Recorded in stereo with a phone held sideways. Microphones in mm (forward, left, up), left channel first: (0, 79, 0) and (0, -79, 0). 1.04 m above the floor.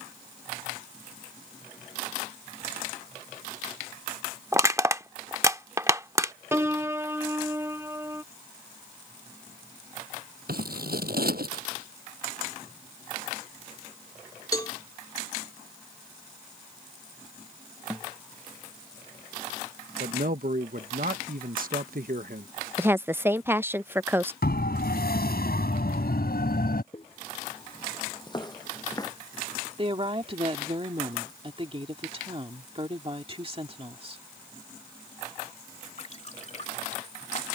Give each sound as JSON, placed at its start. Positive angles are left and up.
{"t": 4.5, "sound": "crushing", "side_deg": -20}
{"t": 6.5, "sound": "a piano", "side_deg": -15}
{"t": 10.5, "sound": "scissors", "side_deg": -75}
{"t": 14.5, "sound": "a cowbell", "side_deg": 25}
{"t": 17.9, "sound": "a guitar", "side_deg": 5}
{"t": 20.0, "sound": "a man speaking", "side_deg": -65}
{"t": 22.8, "sound": "a woman speaking", "side_deg": -15}
{"t": 24.4, "sound": "a siren", "side_deg": 85}
{"t": 26.9, "sound": "footsteps", "side_deg": 40}
{"t": 29.8, "sound": "a woman speaking", "side_deg": -35}
{"t": 36.0, "sound": "dripping", "side_deg": 50}